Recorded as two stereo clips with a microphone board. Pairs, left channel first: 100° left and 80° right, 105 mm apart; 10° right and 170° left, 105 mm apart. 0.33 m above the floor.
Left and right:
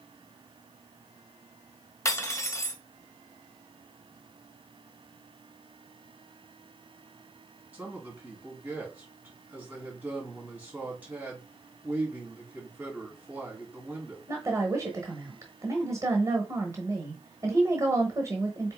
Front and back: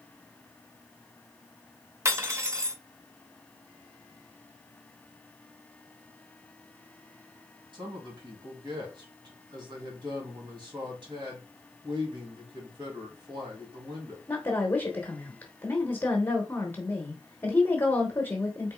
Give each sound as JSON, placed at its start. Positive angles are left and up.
{"t": 2.0, "sound": "cutlery clinking", "azimuth_deg": 130, "distance_m": 0.5}
{"t": 7.7, "sound": "a man speaking", "azimuth_deg": -150, "distance_m": 2.0}
{"t": 14.3, "sound": "a woman speaking", "azimuth_deg": -65, "distance_m": 1.0}